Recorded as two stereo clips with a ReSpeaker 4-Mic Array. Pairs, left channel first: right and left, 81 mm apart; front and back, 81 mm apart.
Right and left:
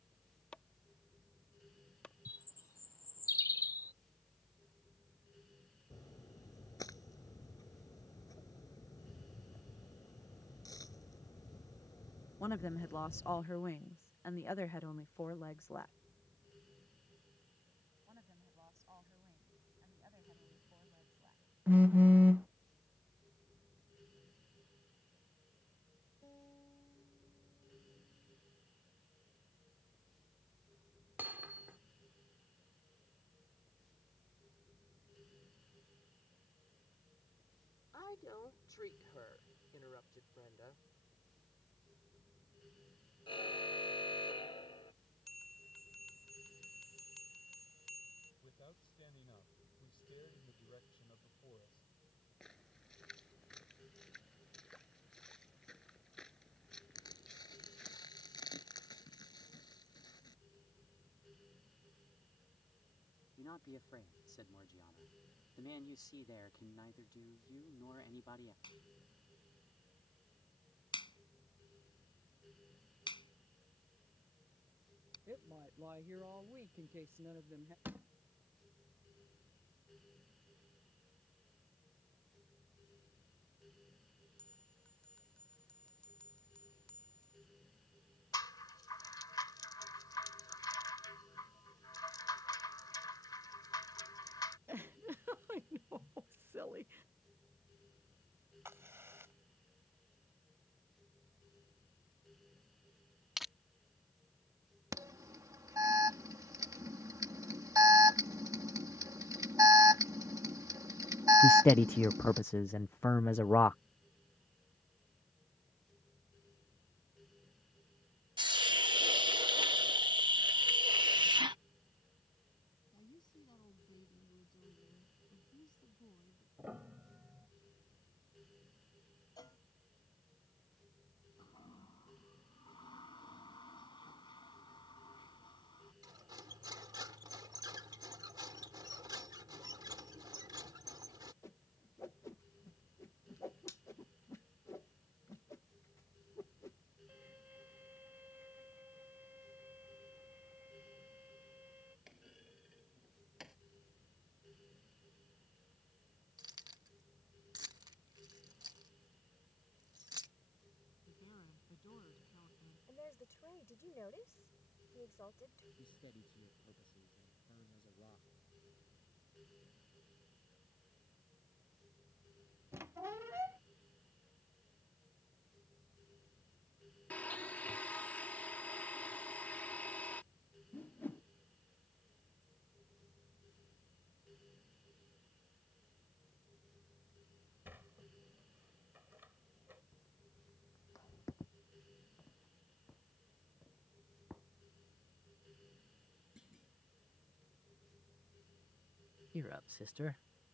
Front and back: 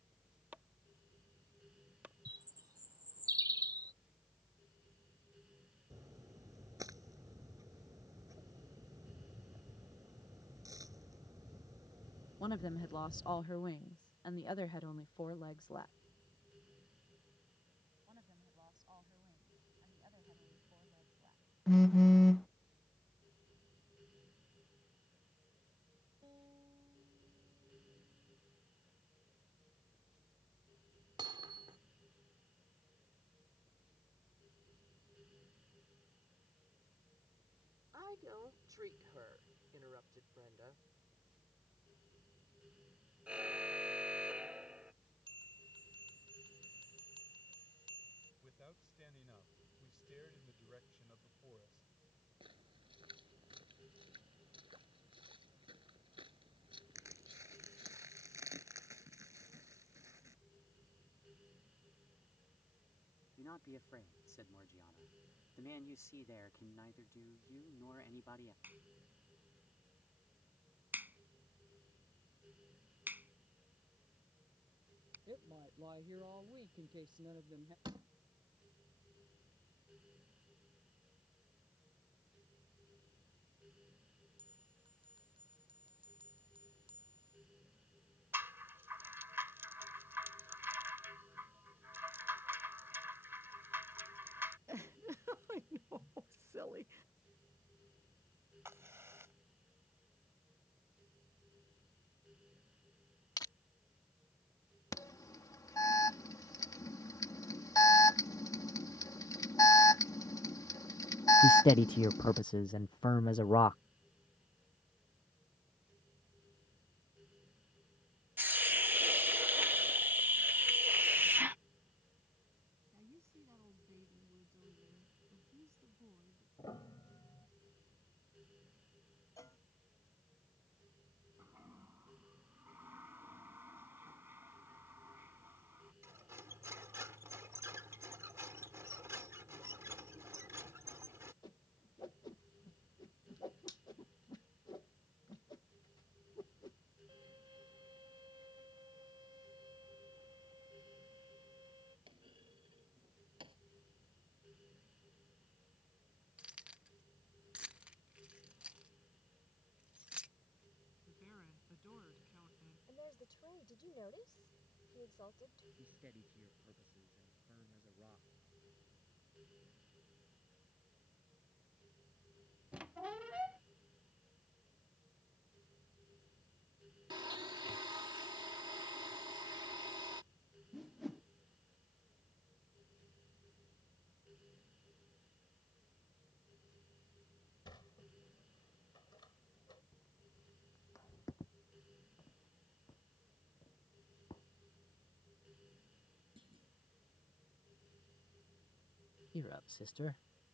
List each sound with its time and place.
0.5 s chopping: 145° right
2.2 s a bird: 135° right
5.9 s a splash: 135° right
12.4 s a woman speaking: 30° right
18.1 s a woman speaking: 145° left
21.7 s a phone buzzing: 85° left
26.2 s a guitar: 145° right
31.2 s hammering: 155° left
37.9 s a woman speaking: 135° right
43.3 s a car horn: 100° right
45.3 s a bell: 175° right
48.4 s a man speaking: 95° right
52.4 s a splash: 175° right
57.0 s crushing: 125° right
63.4 s a man speaking: 55° right
68.6 s a clap: 110° right
75.3 s a woman speaking: 150° left
77.8 s a door slam: 155° left
84.4 s a bell: 170° right
88.3 s a rattle: 120° right
94.7 s a giggle: 140° left
98.7 s a crack: 135° left
103.4 s crushing: 5° left
104.9 s an alarm: 45° left
111.4 s a man speaking: 30° right
118.4 s a hiss: 115° left
122.9 s a woman speaking: 120° right
126.6 s a piano: 20° left
129.4 s a cowbell: 50° right
131.4 s a toilet flushing: 115° right
136.0 s cutlery clinking: 125° left
141.4 s a whoosh: 35° right
147.1 s a violin: 155° left
152.1 s a clunk: 175° left
156.4 s keys jangling: 105° left
161.1 s a woman speaking: 95° right
162.9 s a woman speaking: 30° right
165.8 s a man speaking: 105° right
172.7 s a squeak: 115° left
177.1 s a blender: 160° right
180.7 s a whoosh: 90° right
187.7 s a sliding door: 25° left
189.9 s footsteps: 60° right; by 194.4 s 10° left
196.4 s a clunk: 170° left
199.3 s a man speaking: 20° left